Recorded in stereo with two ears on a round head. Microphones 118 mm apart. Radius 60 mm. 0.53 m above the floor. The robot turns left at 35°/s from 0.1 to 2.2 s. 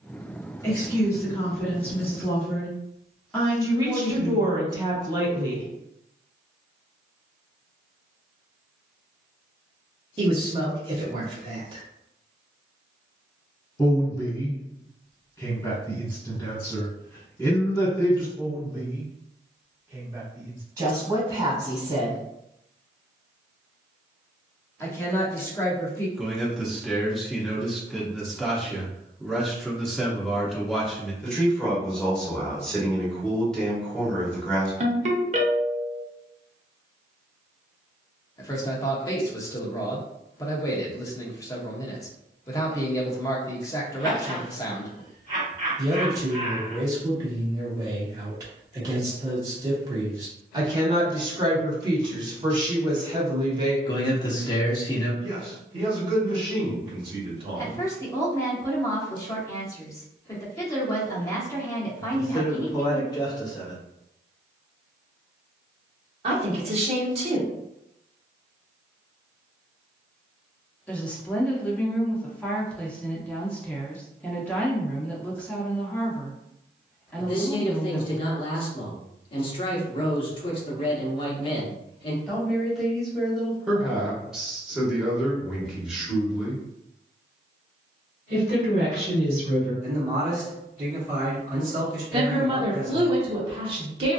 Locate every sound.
0.6 s a woman speaking: 20° left (ahead or behind), 1.2 m; by 4.5 s 10° left (ahead or behind), 1.2 m
3.6 s a woman speaking: 30° right (ahead or behind), 1.1 m
10.2 s a man speaking: 35° right (ahead or behind), 1.0 m
13.8 s a man speaking: 20° left (ahead or behind), 1.8 m
18.4 s a man speaking: 15° right (ahead or behind), 1.0 m
20.8 s a woman speaking: 25° right (ahead or behind), 1.7 m
24.8 s a woman speaking: 15° left (ahead or behind), 0.7 m
26.2 s a man speaking: centre (ahead or behind), 0.7 m
31.2 s a man speaking: 5° left (ahead or behind), 1.1 m
34.8 s a ringtone: 55° right (ahead or behind), 0.8 m
38.4 s a man speaking: 25° left (ahead or behind), 0.7 m
44.0 s laughter: 35° right (ahead or behind), 1.2 m
45.8 s a man speaking: 30° right (ahead or behind), 1.1 m
50.5 s a woman speaking: 30° right (ahead or behind), 1.0 m
53.9 s a man speaking: 30° left (ahead or behind), 0.8 m
55.2 s a man speaking: 35° right (ahead or behind), 1.5 m
57.6 s a woman speaking: 20° left (ahead or behind), 0.9 m
62.0 s a man speaking: 30° left (ahead or behind), 1.2 m
66.2 s a woman speaking: 45° right (ahead or behind), 1.0 m
70.9 s a woman speaking: 10° left (ahead or behind), 0.7 m
77.2 s a man speaking: 40° left (ahead or behind), 0.8 m
82.3 s a woman speaking: centre (ahead or behind), 1.3 m
83.7 s a man speaking: 5° right (ahead or behind), 1.1 m
88.3 s a woman speaking: 55° right (ahead or behind), 1.6 m
89.8 s a man speaking: 25° right (ahead or behind), 1.3 m
92.1 s a woman speaking: 35° right (ahead or behind), 0.9 m